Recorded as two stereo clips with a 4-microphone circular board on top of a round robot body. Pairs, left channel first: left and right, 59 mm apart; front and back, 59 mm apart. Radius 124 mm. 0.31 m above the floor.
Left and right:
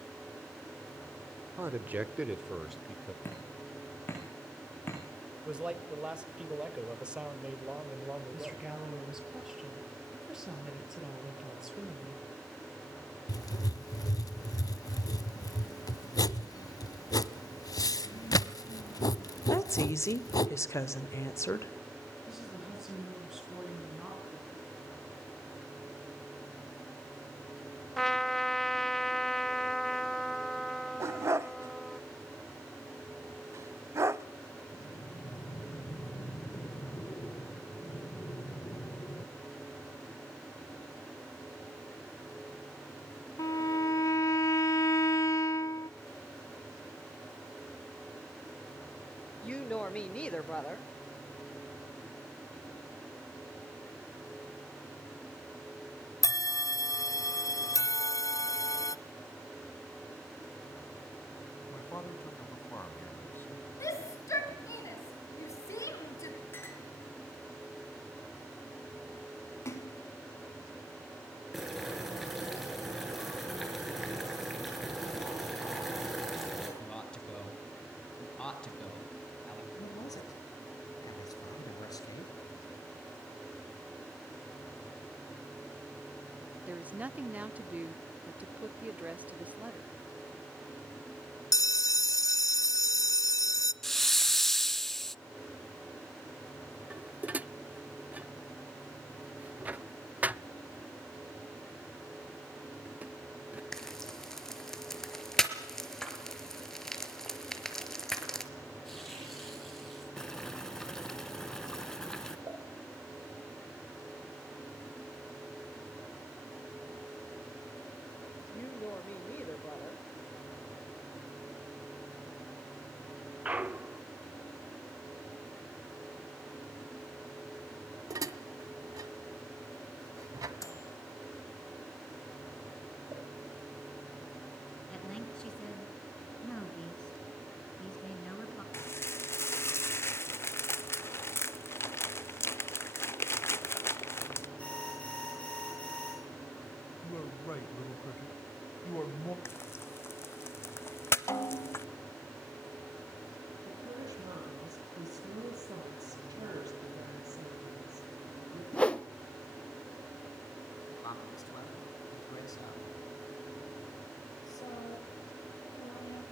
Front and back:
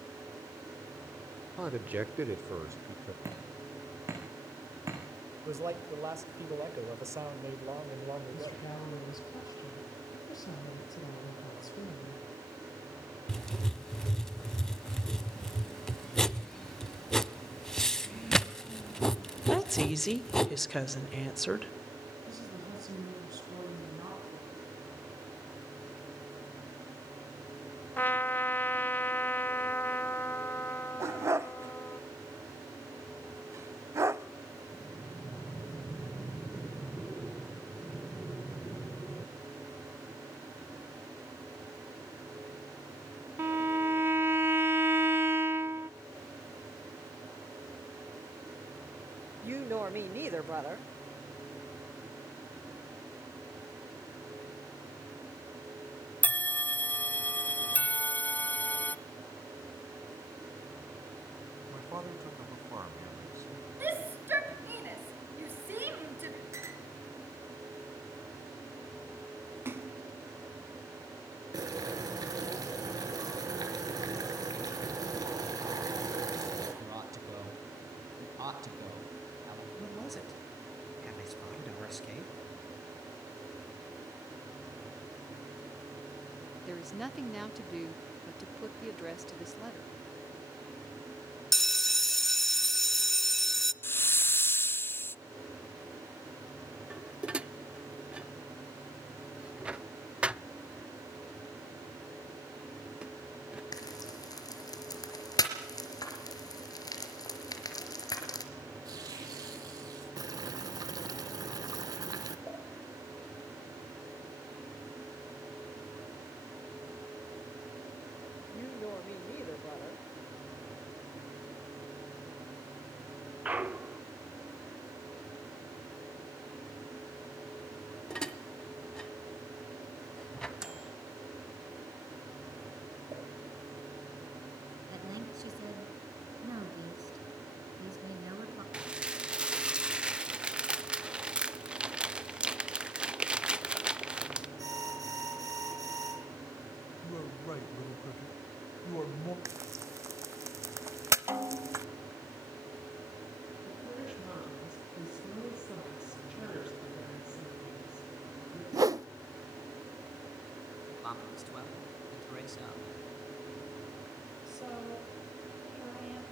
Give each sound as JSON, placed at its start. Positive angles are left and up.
{"t": 1.6, "sound": "a man speaking", "azimuth_deg": -110, "distance_m": 1.6}
{"t": 3.2, "sound": "hammering", "azimuth_deg": 145, "distance_m": 9.5}
{"t": 5.5, "sound": "a man speaking", "azimuth_deg": -160, "distance_m": 1.9}
{"t": 8.3, "sound": "a woman speaking", "azimuth_deg": -10, "distance_m": 7.5}
{"t": 13.3, "sound": "writing", "azimuth_deg": 80, "distance_m": 1.1}
{"t": 19.5, "sound": "a woman speaking", "azimuth_deg": 85, "distance_m": 1.8}
{"t": 22.3, "sound": "a woman speaking", "azimuth_deg": -175, "distance_m": 6.5}
{"t": 28.0, "sound": "a trumpet", "azimuth_deg": 10, "distance_m": 1.5}
{"t": 31.0, "sound": "a dog barking", "azimuth_deg": -135, "distance_m": 0.8}
{"t": 34.7, "sound": "breathing", "azimuth_deg": 90, "distance_m": 0.9}
{"t": 43.4, "sound": "a violin", "azimuth_deg": 125, "distance_m": 0.5}
{"t": 49.4, "sound": "a woman speaking", "azimuth_deg": 150, "distance_m": 1.4}
{"t": 56.2, "sound": "a bell", "azimuth_deg": 60, "distance_m": 1.0}
{"t": 61.7, "sound": "a man speaking", "azimuth_deg": 145, "distance_m": 3.0}
{"t": 63.8, "sound": "a shout", "azimuth_deg": 125, "distance_m": 5.5}
{"t": 66.5, "sound": "a clink", "azimuth_deg": 140, "distance_m": 5.0}
{"t": 69.7, "sound": "a splash", "azimuth_deg": 130, "distance_m": 4.0}
{"t": 71.5, "sound": "boiling", "azimuth_deg": 180, "distance_m": 9.0}
{"t": 76.8, "sound": "a man speaking", "azimuth_deg": 165, "distance_m": 3.5}
{"t": 79.7, "sound": "a man speaking", "azimuth_deg": 85, "distance_m": 6.5}
{"t": 86.7, "sound": "a woman speaking", "azimuth_deg": -95, "distance_m": 0.9}
{"t": 91.5, "sound": "a bell", "azimuth_deg": 85, "distance_m": 0.9}
{"t": 93.8, "sound": "a hiss", "azimuth_deg": 5, "distance_m": 0.6}
{"t": 96.9, "sound": "dishes clattering", "azimuth_deg": -125, "distance_m": 0.6}
{"t": 103.7, "sound": "frying", "azimuth_deg": 5, "distance_m": 4.5}
{"t": 108.8, "sound": "tearing paper", "azimuth_deg": 175, "distance_m": 9.5}
{"t": 110.2, "sound": "boiling", "azimuth_deg": 170, "distance_m": 2.0}
{"t": 112.5, "sound": "a pop", "azimuth_deg": -75, "distance_m": 9.5}
{"t": 118.5, "sound": "a woman speaking", "azimuth_deg": 45, "distance_m": 1.4}
{"t": 123.5, "sound": "a clunk", "azimuth_deg": -135, "distance_m": 0.8}
{"t": 128.1, "sound": "dishes clattering", "azimuth_deg": -80, "distance_m": 2.0}
{"t": 130.6, "sound": "a microwave", "azimuth_deg": 100, "distance_m": 3.0}
{"t": 133.1, "sound": "a pop", "azimuth_deg": -145, "distance_m": 5.5}
{"t": 134.9, "sound": "a woman speaking", "azimuth_deg": 165, "distance_m": 4.5}
{"t": 138.7, "sound": "dishes clattering", "azimuth_deg": 110, "distance_m": 1.1}
{"t": 144.6, "sound": "an alarm", "azimuth_deg": 160, "distance_m": 8.5}
{"t": 147.0, "sound": "a man speaking", "azimuth_deg": 30, "distance_m": 1.8}
{"t": 149.4, "sound": "frying", "azimuth_deg": 135, "distance_m": 0.6}
{"t": 151.3, "sound": "a snare drum", "azimuth_deg": 130, "distance_m": 1.4}
{"t": 153.7, "sound": "a woman speaking", "azimuth_deg": -105, "distance_m": 9.5}
{"t": 158.7, "sound": "a whoosh", "azimuth_deg": 160, "distance_m": 0.6}
{"t": 161.0, "sound": "a man speaking", "azimuth_deg": 85, "distance_m": 4.5}
{"t": 164.5, "sound": "a woman speaking", "azimuth_deg": 95, "distance_m": 8.0}